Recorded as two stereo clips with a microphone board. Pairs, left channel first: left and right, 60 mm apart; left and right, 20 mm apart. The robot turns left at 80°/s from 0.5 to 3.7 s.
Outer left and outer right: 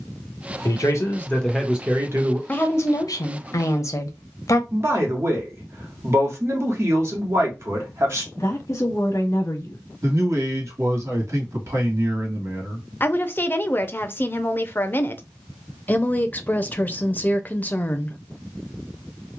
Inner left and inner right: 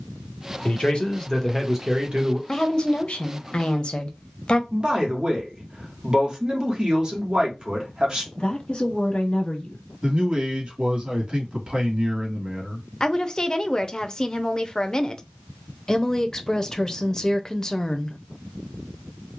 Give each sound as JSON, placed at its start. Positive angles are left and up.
{"t": 0.7, "sound": "a man speaking", "azimuth_deg": 75, "distance_m": 1.1}
{"t": 2.5, "sound": "a woman speaking", "azimuth_deg": 155, "distance_m": 0.8}
{"t": 4.7, "sound": "a man speaking", "side_deg": -45, "distance_m": 1.2}
{"t": 8.4, "sound": "a woman speaking", "side_deg": 55, "distance_m": 1.4}
{"t": 10.0, "sound": "a man speaking", "side_deg": -55, "distance_m": 1.7}
{"t": 13.0, "sound": "a woman speaking", "side_deg": 35, "distance_m": 0.6}
{"t": 15.9, "sound": "a woman speaking", "side_deg": 25, "distance_m": 0.6}